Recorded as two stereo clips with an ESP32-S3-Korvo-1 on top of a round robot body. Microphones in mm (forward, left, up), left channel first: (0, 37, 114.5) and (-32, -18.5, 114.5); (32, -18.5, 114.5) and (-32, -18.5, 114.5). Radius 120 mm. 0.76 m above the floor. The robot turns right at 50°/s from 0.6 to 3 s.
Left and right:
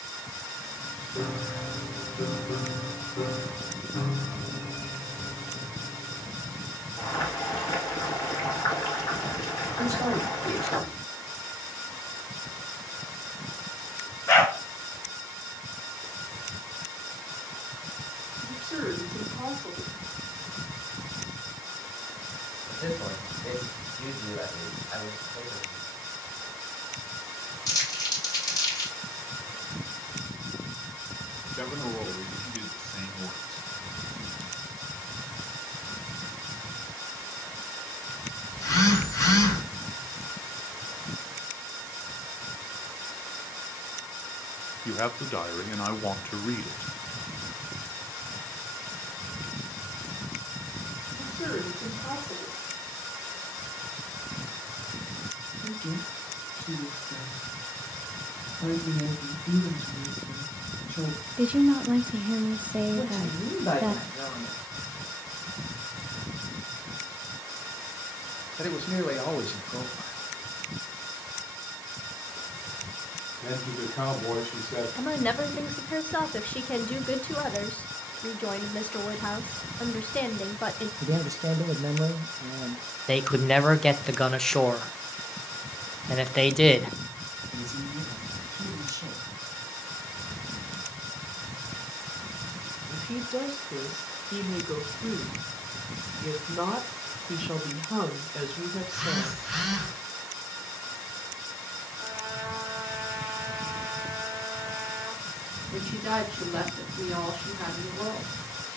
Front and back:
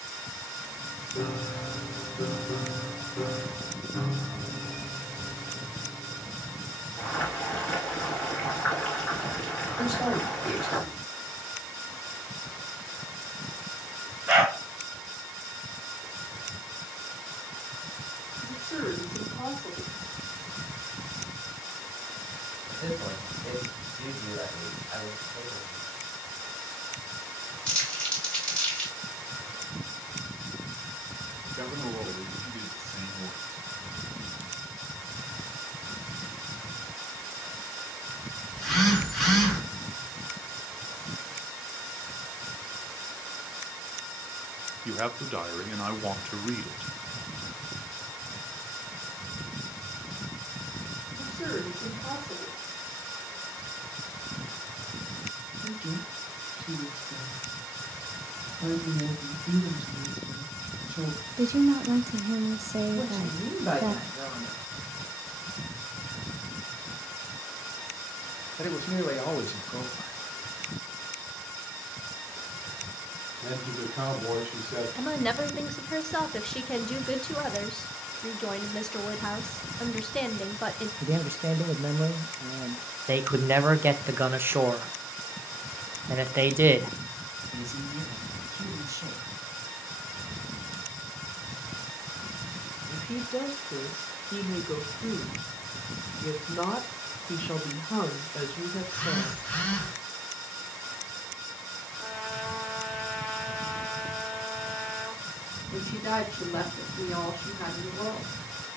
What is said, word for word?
Whose home, please? Absurd, it's impossible. At this point, David viewed you at least as capable. Governor Roll repeated the same words. You have the diary, and I want to read it. Absurd, it's impossible. I don't, she whispered. Finding anything even to whisper, choked. Did you not like to hear me say what that? What do you mean by that, that, Your Honor? That it was nearly always your girlfriend. And to the cowboy, she said, Emma never thinks of herself if she can do good to others, rejoined Mister Woodhouse, understanding, but in the understanding of memory, and they could never get the gun ashore. And if they did, it is in the air, a human ship. If he does this, he may go free. If not, he shall be hung, as you have said. When she died, she left with me all she had in the world.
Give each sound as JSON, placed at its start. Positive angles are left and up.
{"t": 1.1, "sound": "a piano", "azimuth_deg": -15, "distance_m": 0.7}
{"t": 7.0, "sound": "boiling", "azimuth_deg": 75, "distance_m": 2.5}
{"t": 9.8, "sound": "a man speaking", "azimuth_deg": -80, "distance_m": 3.0}
{"t": 14.3, "sound": "a dog barking", "azimuth_deg": 105, "distance_m": 1.1}
{"t": 18.4, "sound": "a woman speaking", "azimuth_deg": -45, "distance_m": 3.0}
{"t": 22.7, "sound": "a man speaking", "azimuth_deg": 110, "distance_m": 3.0}
{"t": 27.7, "sound": "crumpling", "azimuth_deg": 75, "distance_m": 3.0}
{"t": 31.5, "sound": "a man speaking", "azimuth_deg": 140, "distance_m": 1.2}
{"t": 38.5, "sound": "a phone buzzing", "azimuth_deg": 85, "distance_m": 2.0}
{"t": 44.9, "sound": "a man speaking", "azimuth_deg": 110, "distance_m": 0.5}
{"t": 51.1, "sound": "a woman speaking", "azimuth_deg": 90, "distance_m": 2.5}
{"t": 55.6, "sound": "a woman speaking", "azimuth_deg": 115, "distance_m": 1.4}
{"t": 61.4, "sound": "a woman speaking", "azimuth_deg": 175, "distance_m": 0.5}
{"t": 63.0, "sound": "a woman speaking", "azimuth_deg": 90, "distance_m": 1.0}
{"t": 68.6, "sound": "a man speaking", "azimuth_deg": 5, "distance_m": 0.9}
{"t": 73.4, "sound": "a man speaking", "azimuth_deg": 115, "distance_m": 1.8}
{"t": 75.0, "sound": "a woman speaking", "azimuth_deg": 65, "distance_m": 0.6}
{"t": 81.0, "sound": "a man speaking", "azimuth_deg": -130, "distance_m": 0.6}
{"t": 83.1, "sound": "a man speaking", "azimuth_deg": 140, "distance_m": 0.5}
{"t": 87.5, "sound": "a man speaking", "azimuth_deg": -145, "distance_m": 1.1}
{"t": 92.9, "sound": "a woman speaking", "azimuth_deg": -45, "distance_m": 0.8}
{"t": 98.8, "sound": "a phone buzzing", "azimuth_deg": -35, "distance_m": 1.2}
{"t": 102.0, "sound": "a trumpet", "azimuth_deg": -70, "distance_m": 1.4}
{"t": 105.7, "sound": "a woman speaking", "azimuth_deg": -45, "distance_m": 1.6}